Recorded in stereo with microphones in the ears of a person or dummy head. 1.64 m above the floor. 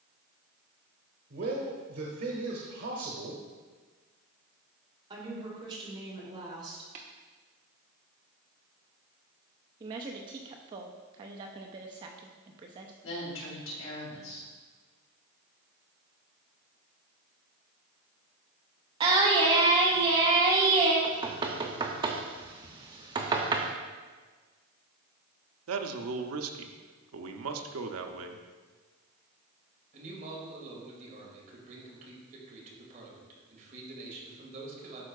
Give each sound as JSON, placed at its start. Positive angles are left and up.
{"t": 1.3, "sound": "a man speaking", "side_deg": -60, "distance_m": 0.9}
{"t": 5.1, "sound": "a woman speaking", "side_deg": -25, "distance_m": 2.0}
{"t": 7.0, "sound": "tapping", "side_deg": -35, "distance_m": 0.8}
{"t": 9.8, "sound": "a woman speaking", "side_deg": -20, "distance_m": 0.5}
{"t": 13.0, "sound": "a woman speaking", "side_deg": 85, "distance_m": 3.0}
{"t": 19.0, "sound": "singing", "side_deg": -30, "distance_m": 1.1}
{"t": 21.0, "sound": "knocking", "side_deg": -25, "distance_m": 0.6}
{"t": 25.7, "sound": "a man speaking", "side_deg": -85, "distance_m": 0.7}
{"t": 29.9, "sound": "a man speaking", "side_deg": -40, "distance_m": 2.0}